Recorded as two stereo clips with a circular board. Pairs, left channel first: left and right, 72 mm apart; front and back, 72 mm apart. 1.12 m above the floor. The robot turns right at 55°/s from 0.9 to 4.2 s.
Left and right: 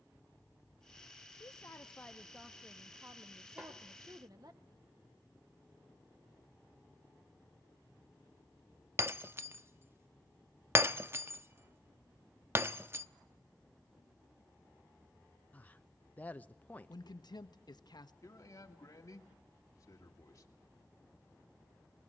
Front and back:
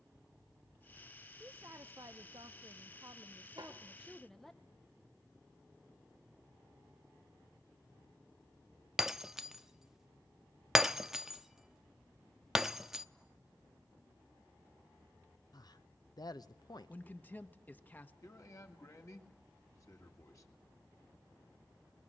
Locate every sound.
1.4 s a woman speaking: 120° left, 0.8 m; by 4.6 s 85° right, 0.8 m
3.6 s a snare drum: 170° right, 3 m; by 3.8 s 160° right, 3 m
9.0 s breaking glass: 100° right, 0.6 m
15.5 s a man speaking: 25° left, 0.8 m
16.9 s a man speaking: 65° left, 1.1 m
18.2 s a man speaking: 45° left, 2 m